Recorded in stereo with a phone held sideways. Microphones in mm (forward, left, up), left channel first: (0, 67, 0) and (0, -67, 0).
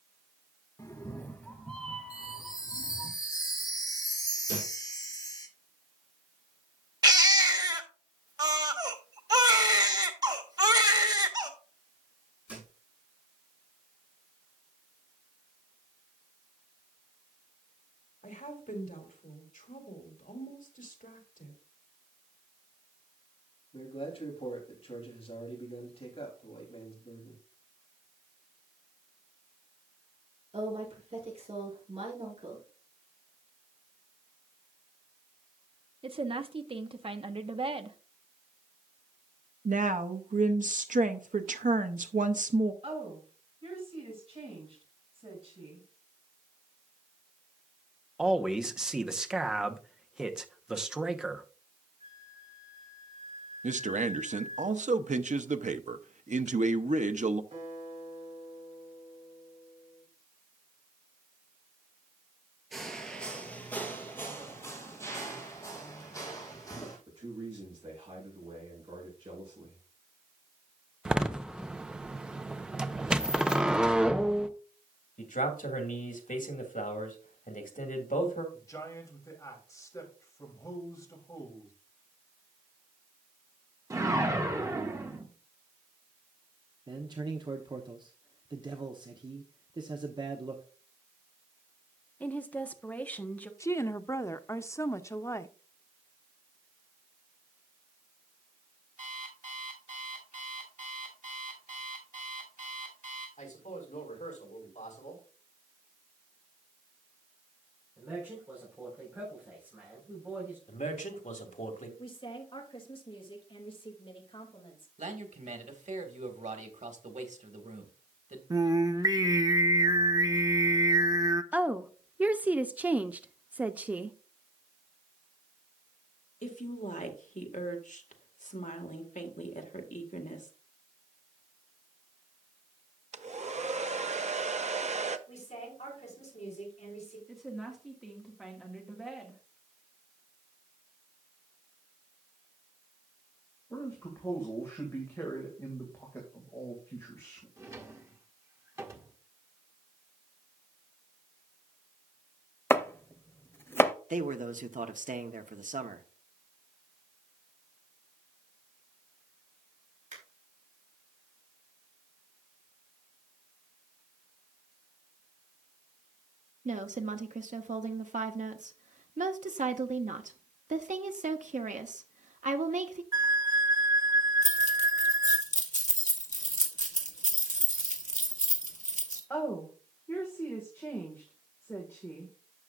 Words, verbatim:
I have been doubtful, troubled, almost distracted. We are glad to report that Georgia has already begun to take up the white man's burden. Oh, my prophetic soul, mine uncle. It's a nasty thing to find under the bed. Now Grim's strength returns once more. Oh, your seat has changed, said she. Always see the scab hit the striker. Mister Anderson also pinches the paper into a ridge along. For two reasons, they hide it away and guard it jealously. She dropped to her knees, facing the flowers, and extended both her... The giant with the axe stepped from hose to hose. Then, turning toward Porthos, "The devil," said he, "this has a bad look." In his desperation, she and her brother are so much alike. I suppose no rehearsal will be possible. The merchant was a portly, purple-faced man who bore his... The merchant was a portly... We sang our Christmas music and received many compliments. Lanyard commanded a fair view of Roddy across the waist of the room. The... Oh, your seat has changed, said she. If you like, he urged, smiling faintly at her eagerness. We sang our Christmas music and received... It's a nasty thing to find under the bed. Burns' proposal should be carried in the pocket of all futures. They were those who thought of staying there for the summer. No, said Monte Cristo, folding the five notes. Most decidedly not. The thing is so curious. I will make the... Oh, your seat has changed, said she.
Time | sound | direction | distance
0.8 | a cat meowing | 25° left (ahead or behind) | 1.0 m
2.1 | a chime | 30° left (ahead or behind) | 1.4 m
4.5 | a thud | 75° right (ahead or behind) | 5 m
7.0 | a baby crying | 30° right (ahead or behind) | 1.1 m
12.5 | a thud | 10° right (ahead or behind) | 6 m
18.2 | a woman speaking | 80° left | 2.5 m
23.7 | a man speaking | 45° left (ahead or behind) | 3.5 m
30.5 | a woman speaking | 50° right (ahead or behind) | 7 m
36.0 | a woman speaking | 45° right (ahead or behind) | 0.9 m
39.6 | a woman speaking | 75° right (ahead or behind) | 0.6 m
42.8 | a woman speaking | 45° right (ahead or behind) | 7.5 m
48.2 | a man speaking | 5° right (ahead or behind) | 1.0 m
52.0 | a flute | 60° right (ahead or behind) | 5 m
53.6 | a man speaking | 65° right (ahead or behind) | 0.6 m
57.5 | a guitar | 60° right (ahead or behind) | 7.5 m
62.7 | footsteps | centre (ahead or behind) | 1.8 m
67.1 | a man speaking | 40° right (ahead or behind) | 6.5 m
71.0 | a door slam | 5° right (ahead or behind) | 0.6 m
75.2 | a man speaking | 85° left | 2 m
78.5 | a man speaking | 25° left (ahead or behind) | 3 m
83.9 | a whoosh | 25° right (ahead or behind) | 1.7 m
86.9 | a man speaking | 35° right (ahead or behind) | 1.0 m
92.2 | a woman speaking | 10° left (ahead or behind) | 1.1 m
93.6 | a woman speaking | 20° left (ahead or behind) | 0.5 m
99.0 | an alarm clock | 75° right (ahead or behind) | 3 m
103.4 | a man speaking | 65° left (ahead or behind) | 4.5 m
108.0 | a man speaking | 15° right (ahead or behind) | 4.5 m
110.7 | a man speaking | 70° left (ahead or behind) | 2 m
112.0 | a woman speaking | 40° left (ahead or behind) | 2.5 m
115.0 | a man speaking | 65° right (ahead or behind) | 1.8 m
118.5 | singing | 30° right (ahead or behind) | 0.7 m
121.5 | a woman speaking | 10° right (ahead or behind) | 0.5 m
126.4 | a woman speaking | 70° left (ahead or behind) | 1.6 m
133.1 | a hair dryer | 60° right (ahead or behind) | 0.7 m
135.3 | a woman speaking | 55° left (ahead or behind) | 5 m
137.3 | a woman speaking | centre (ahead or behind) | 1.8 m
143.7 | a man speaking | 20° left (ahead or behind) | 2 m
147.6 | a drawer | 20° right (ahead or behind) | 1.6 m
152.7 | chopping | 15° left (ahead or behind) | 0.7 m
154.1 | a man speaking | 75° right (ahead or behind) | 1.0 m
160.1 | a finger snap | 70° right (ahead or behind) | 4 m
166.7 | a woman speaking | 70° right (ahead or behind) | 0.7 m
173.1 | a flute | 30° right (ahead or behind) | 1.3 m
174.4 | keys jangling | 65° left (ahead or behind) | 1.5 m
179.3 | a woman speaking | 20° left (ahead or behind) | 1.8 m